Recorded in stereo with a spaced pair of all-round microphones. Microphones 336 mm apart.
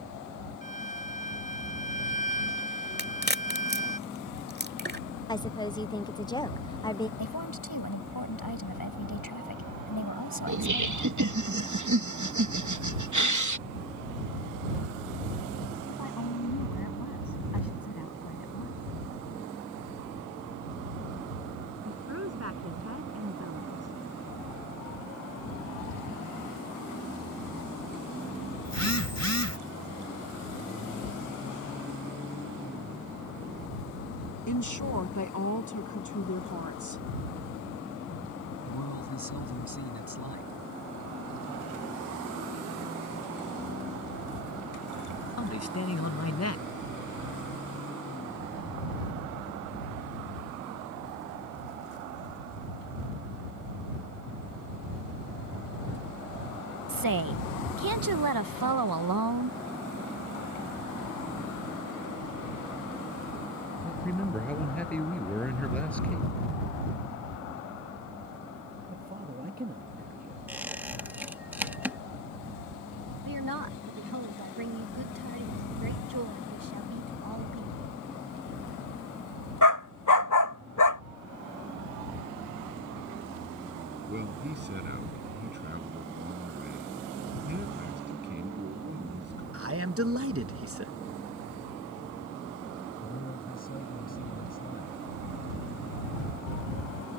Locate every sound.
0.6 s a violin: 70° right (ahead or behind)
3.0 s a crack: 30° right (ahead or behind)
5.3 s a woman speaking: 15° left (ahead or behind)
7.2 s a woman speaking: 85° left
10.5 s laughter: 60° right (ahead or behind)
15.9 s a woman speaking: 85° left
21.9 s a woman speaking: 45° right (ahead or behind)
28.6 s a phone buzzing: 50° left (ahead or behind)
34.5 s a woman speaking: 60° left (ahead or behind)
38.7 s a man speaking: 80° left
45.4 s a man speaking: 45° left (ahead or behind)
56.9 s a woman speaking: 80° right
63.8 s a man speaking: 5° left (ahead or behind)
68.9 s a man speaking: 25° right (ahead or behind)
70.5 s a squeak: 5° right (ahead or behind)
73.2 s a woman speaking: 70° right (ahead or behind)
79.6 s a dog barking: 60° left (ahead or behind)
84.1 s a man speaking: 30° right (ahead or behind)
89.5 s a man speaking: 40° right (ahead or behind)
93.0 s a man speaking: 25° left (ahead or behind)